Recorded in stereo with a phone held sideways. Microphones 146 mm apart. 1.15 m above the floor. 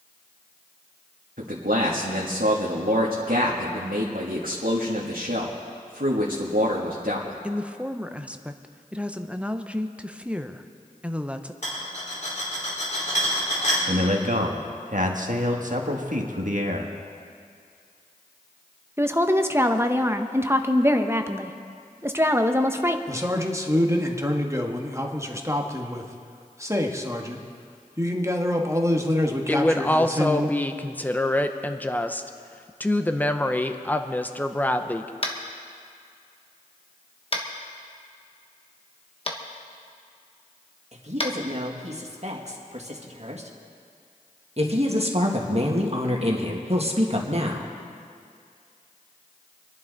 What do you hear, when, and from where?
1.4 s a man speaking: 90° right, 1.5 m
7.4 s a woman speaking: 10° right (ahead or behind), 0.7 m
11.6 s a rattle: 55° left (ahead or behind), 4 m
13.9 s a man speaking: 60° right (ahead or behind), 1.6 m
19.0 s a woman speaking: 15° right (ahead or behind), 0.9 m
23.1 s a man speaking: 20° right (ahead or behind), 1.3 m
29.5 s a woman speaking: 10° left (ahead or behind), 0.7 m
35.2 s tapping: 40° left (ahead or behind), 1.3 m
40.9 s a woman speaking: 50° right (ahead or behind), 2.0 m
44.6 s a woman speaking: 45° right (ahead or behind), 1.7 m